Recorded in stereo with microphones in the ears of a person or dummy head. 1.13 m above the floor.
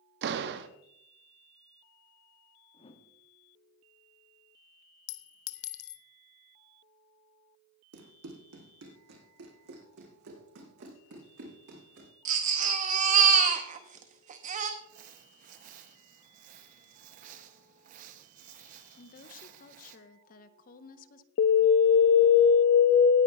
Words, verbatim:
Though she felt sure that a coldness was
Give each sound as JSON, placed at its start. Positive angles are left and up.
{"t": 0.2, "sound": "a door slam", "side_deg": -55, "distance_m": 0.9}
{"t": 2.7, "sound": "a whoosh", "side_deg": 30, "distance_m": 1.0}
{"t": 5.1, "sound": "a clink", "side_deg": 75, "distance_m": 0.7}
{"t": 7.9, "sound": "running footsteps", "side_deg": -60, "distance_m": 2.5}
{"t": 12.2, "sound": "a baby crying", "side_deg": -30, "distance_m": 1.0}
{"t": 14.8, "sound": "crumpling", "side_deg": -45, "distance_m": 1.2}
{"t": 19.0, "sound": "a woman speaking", "side_deg": 35, "distance_m": 0.7}
{"t": 21.4, "sound": "an alarm", "side_deg": 40, "distance_m": 0.6}